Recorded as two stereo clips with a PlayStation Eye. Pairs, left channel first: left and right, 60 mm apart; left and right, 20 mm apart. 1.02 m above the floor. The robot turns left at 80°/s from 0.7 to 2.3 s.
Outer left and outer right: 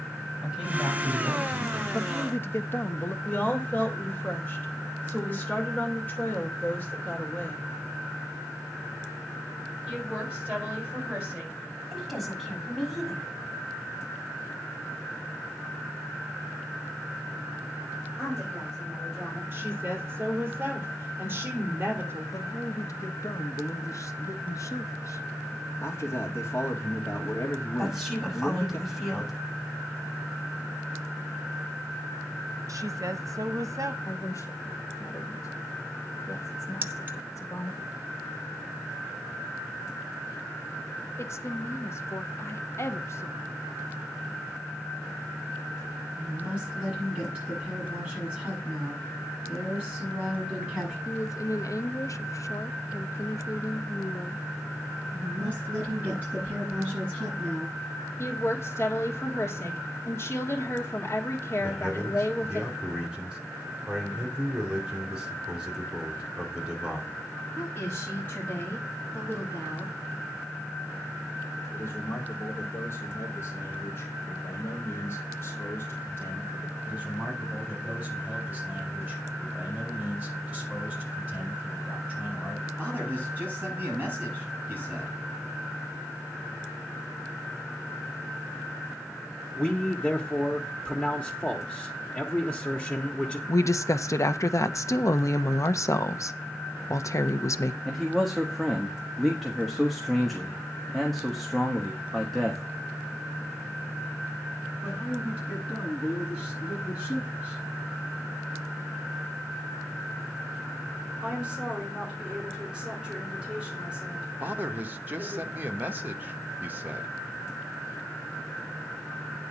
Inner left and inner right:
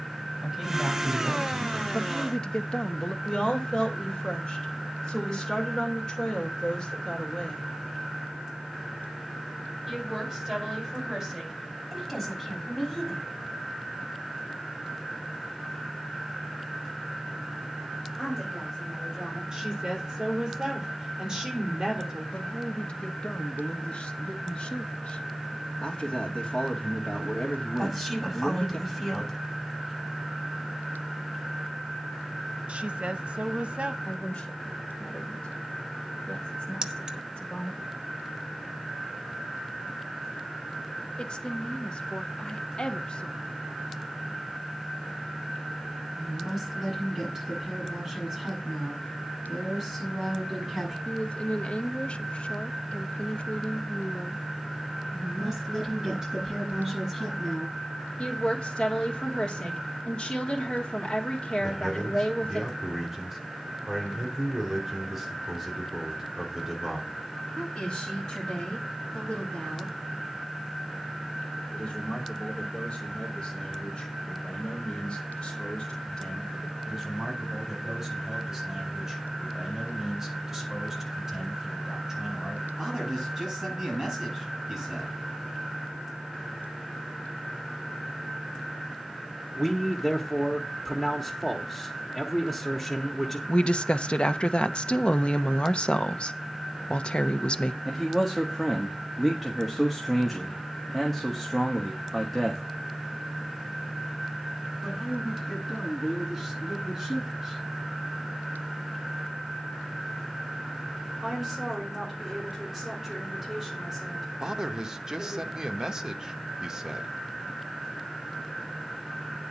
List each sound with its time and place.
0.4 s a man speaking: 20° right, 5.5 m; by 1.8 s 110° right, 5.5 m
1.9 s a man speaking: 10° left (ahead or behind), 0.8 m; by 3.1 s 35° left (ahead or behind), 0.8 m
3.2 s a woman speaking: 30° left (ahead or behind), 3 m
9.9 s a woman speaking: 20° right (ahead or behind), 5.5 m
11.9 s a woman speaking: centre (ahead or behind), 5.5 m
18.2 s a woman speaking: 10° right (ahead or behind), 5.5 m
19.5 s a woman speaking: 35° right (ahead or behind), 3.5 m
22.3 s a man speaking: 60° left (ahead or behind), 1.3 m
25.8 s a man speaking: 50° left (ahead or behind), 2.5 m
27.8 s a woman speaking: 5° right (ahead or behind), 7 m
32.7 s a woman speaking: 65° right (ahead or behind), 0.8 m
34.0 s a woman speaking: 70° left (ahead or behind), 1.6 m
36.8 s keys jangling: 30° right (ahead or behind), 0.5 m
41.2 s a woman speaking: 45° left (ahead or behind), 0.8 m
46.2 s a woman speaking: 20° right (ahead or behind), 6.5 m
51.0 s a woman speaking: 60° left (ahead or behind), 0.8 m
55.1 s a woman speaking: 30° right (ahead or behind), 7 m
58.2 s a woman speaking: 45° left (ahead or behind), 2.5 m
61.6 s a man speaking: 15° right (ahead or behind), 3 m
67.6 s a woman speaking: 25° left (ahead or behind), 2 m
71.7 s a man speaking: 40° left (ahead or behind), 2.5 m
76.8 s a man speaking: 20° right (ahead or behind), 5 m
82.8 s a man speaking: 30° right (ahead or behind), 7.5 m
89.6 s a man speaking: 15° left (ahead or behind), 1.0 m
93.5 s a woman speaking: 55° left (ahead or behind), 0.6 m
97.8 s a man speaking: centre (ahead or behind), 1.2 m
104.8 s a man speaking: 20° right (ahead or behind), 7.5 m
111.2 s a woman speaking: 20° right (ahead or behind), 2.5 m
114.4 s a man speaking: 30° right (ahead or behind), 0.9 m